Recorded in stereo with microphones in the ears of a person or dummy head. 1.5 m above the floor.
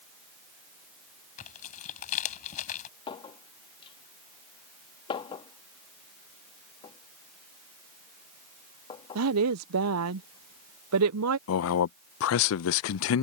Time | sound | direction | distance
1.4 | tearing paper | 40° left (ahead or behind) | ?
3.1 | a clink | 30° left (ahead or behind) | ?
9.2 | a woman speaking | 80° right | ?
11.5 | a man speaking | 70° left (ahead or behind) | ?